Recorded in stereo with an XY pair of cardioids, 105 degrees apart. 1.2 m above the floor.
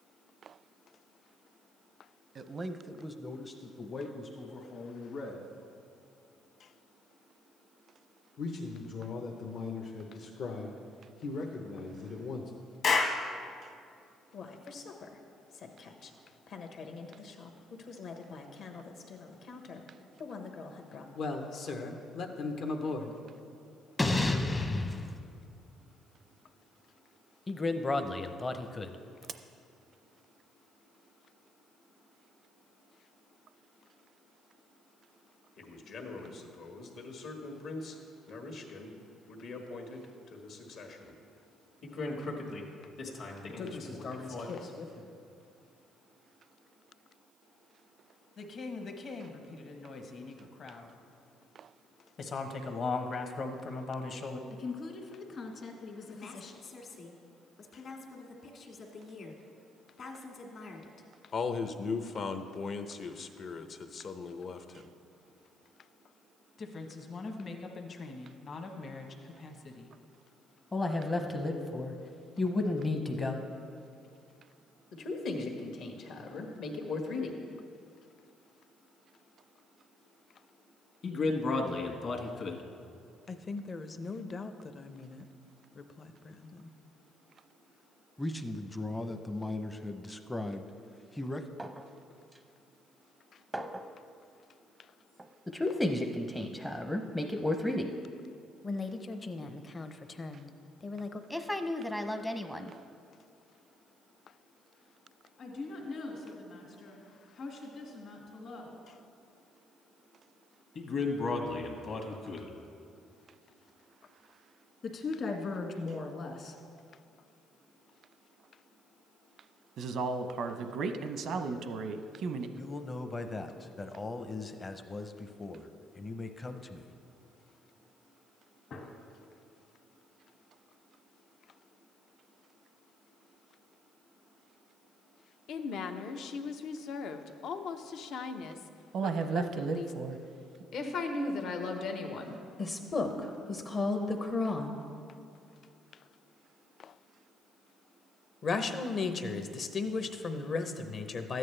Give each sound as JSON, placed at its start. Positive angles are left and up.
{"t": 2.4, "sound": "a man speaking", "azimuth_deg": -45, "distance_m": 0.6}
{"t": 8.4, "sound": "a man speaking", "azimuth_deg": 60, "distance_m": 0.9}
{"t": 12.8, "sound": "a clap", "azimuth_deg": 50, "distance_m": 1.4}
{"t": 14.3, "sound": "a woman speaking", "azimuth_deg": 65, "distance_m": 1.3}
{"t": 21.1, "sound": "a man speaking", "azimuth_deg": 70, "distance_m": 1.0}
{"t": 24.0, "sound": "an explosion", "azimuth_deg": 20, "distance_m": 0.7}
{"t": 27.5, "sound": "a man speaking", "azimuth_deg": 25, "distance_m": 0.7}
{"t": 29.2, "sound": "a crack", "azimuth_deg": -60, "distance_m": 0.5}
{"t": 35.6, "sound": "a man speaking", "azimuth_deg": 70, "distance_m": 1.6}
{"t": 41.8, "sound": "a man speaking", "azimuth_deg": 65, "distance_m": 1.6}
{"t": 43.5, "sound": "a man speaking", "azimuth_deg": 60, "distance_m": 1.3}
{"t": 48.4, "sound": "a woman speaking", "azimuth_deg": 50, "distance_m": 1.3}
{"t": 52.2, "sound": "a man speaking", "azimuth_deg": 50, "distance_m": 1.1}
{"t": 54.5, "sound": "a woman speaking", "azimuth_deg": 45, "distance_m": 1.4}
{"t": 56.1, "sound": "a woman speaking", "azimuth_deg": 55, "distance_m": 1.8}
{"t": 61.3, "sound": "a man speaking", "azimuth_deg": 50, "distance_m": 0.7}
{"t": 66.6, "sound": "a woman speaking", "azimuth_deg": 40, "distance_m": 1.1}
{"t": 70.7, "sound": "a man speaking", "azimuth_deg": 25, "distance_m": 0.8}
{"t": 74.9, "sound": "a man speaking", "azimuth_deg": 70, "distance_m": 1.5}
{"t": 81.0, "sound": "a man speaking", "azimuth_deg": 50, "distance_m": 1.5}
{"t": 83.3, "sound": "a woman speaking", "azimuth_deg": 35, "distance_m": 0.6}
{"t": 88.2, "sound": "a man speaking", "azimuth_deg": 10, "distance_m": 0.6}
{"t": 91.6, "sound": "a clink", "azimuth_deg": -15, "distance_m": 0.6}
{"t": 95.5, "sound": "a man speaking", "azimuth_deg": 5, "distance_m": 0.6}
{"t": 98.6, "sound": "a woman speaking", "azimuth_deg": 30, "distance_m": 0.7}
{"t": 101.3, "sound": "a woman speaking", "azimuth_deg": 5, "distance_m": 0.6}
{"t": 105.4, "sound": "a woman speaking", "azimuth_deg": 60, "distance_m": 1.9}
{"t": 110.8, "sound": "a man speaking", "azimuth_deg": 55, "distance_m": 1.6}
{"t": 114.8, "sound": "a woman speaking", "azimuth_deg": 45, "distance_m": 1.5}
{"t": 119.8, "sound": "a woman speaking", "azimuth_deg": -65, "distance_m": 0.7}
{"t": 122.6, "sound": "a man speaking", "azimuth_deg": 25, "distance_m": 0.7}
{"t": 128.7, "sound": "a gunshot", "azimuth_deg": 60, "distance_m": 1.9}
{"t": 135.5, "sound": "a woman speaking", "azimuth_deg": 70, "distance_m": 0.7}
{"t": 138.9, "sound": "a man speaking", "azimuth_deg": -65, "distance_m": 0.7}
{"t": 140.7, "sound": "a woman speaking", "azimuth_deg": 65, "distance_m": 1.2}
{"t": 142.6, "sound": "a woman speaking", "azimuth_deg": 45, "distance_m": 0.8}
{"t": 148.4, "sound": "a man speaking", "azimuth_deg": 50, "distance_m": 0.9}